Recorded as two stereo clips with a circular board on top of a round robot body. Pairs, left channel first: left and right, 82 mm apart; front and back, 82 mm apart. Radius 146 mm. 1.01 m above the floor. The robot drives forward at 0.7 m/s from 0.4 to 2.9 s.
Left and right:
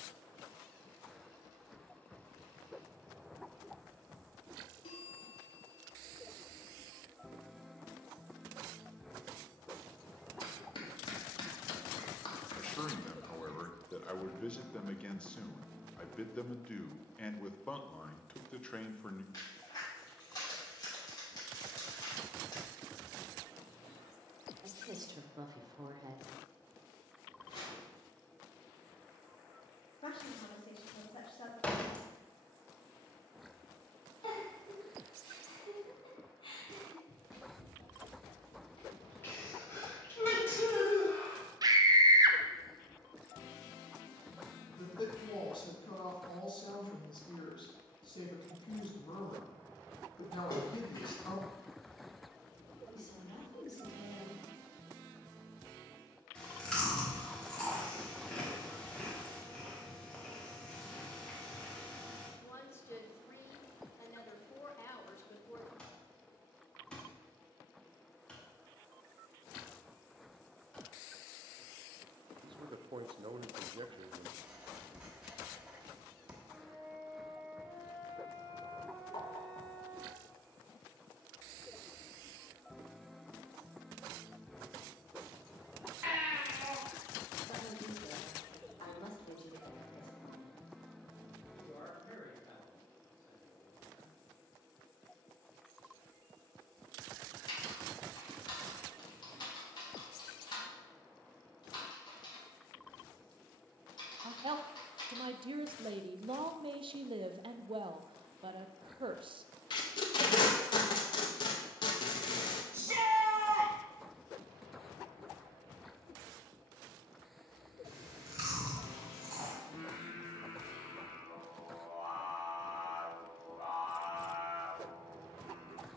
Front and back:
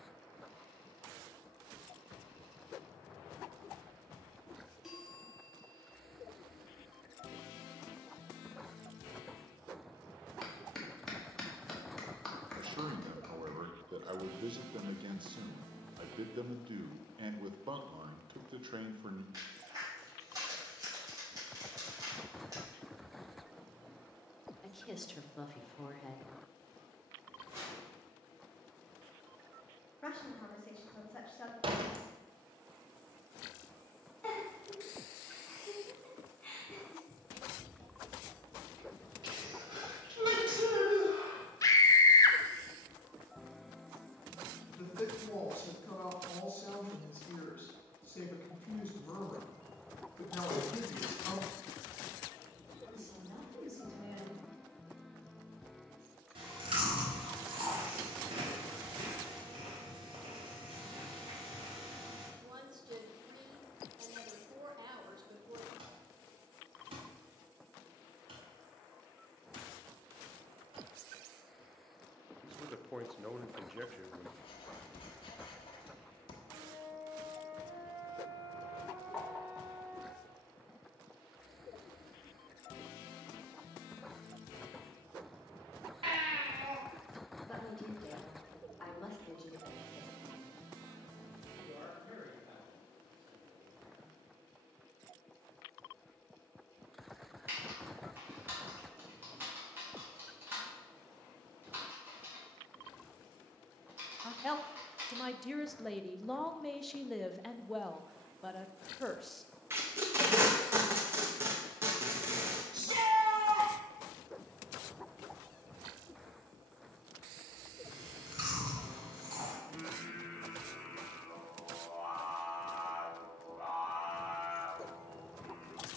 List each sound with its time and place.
4.8 s a bell: 95° left, 0.9 m
10.4 s a clap: 85° left, 1.7 m
12.6 s a man speaking: 165° left, 0.6 m
19.3 s a crack: 135° left, 3.5 m
24.6 s a woman speaking: 85° right, 1.0 m
27.5 s a whoosh: 120° left, 2.5 m
30.0 s a woman speaking: 80° left, 1.5 m
31.6 s a door slam: 165° left, 0.7 m
34.2 s a giggle: 80° left, 3 m
37.1 s running footsteps: 140° left, 2.5 m; by 39.1 s 80° left, 2.5 m
39.2 s a sneeze: 150° left, 3 m
41.6 s a scream: 50° right, 0.9 m
44.8 s a woman speaking: 75° left, 2.5 m
50.5 s a splash: 130° left, 4 m
52.9 s a woman speaking: 125° left, 3 m
56.4 s chewing: 170° left, 1.3 m
62.4 s a woman speaking: 145° left, 1.1 m
65.8 s an alarm clock: 170° left, 0.8 m
72.4 s a man speaking: 90° right, 0.6 m
74.4 s writing: 15° right, 1.0 m
76.5 s a flute: 135° right, 2.0 m
79.1 s tapping: 85° left, 1.2 m
86.0 s a baby crying: 160° right, 1.3 m
87.5 s a woman speaking: 85° left, 1.6 m
91.5 s a man speaking: 135° left, 3 m
97.5 s typing on a keyboard: 115° left, 2.5 m
104.2 s a woman speaking: 90° right, 0.5 m
109.7 s tape being pulled: 120° left, 0.6 m
112.7 s a shout: 150° right, 0.8 m
117.8 s chewing: 135° right, 1.8 m
119.6 s singing: 100° left, 3 m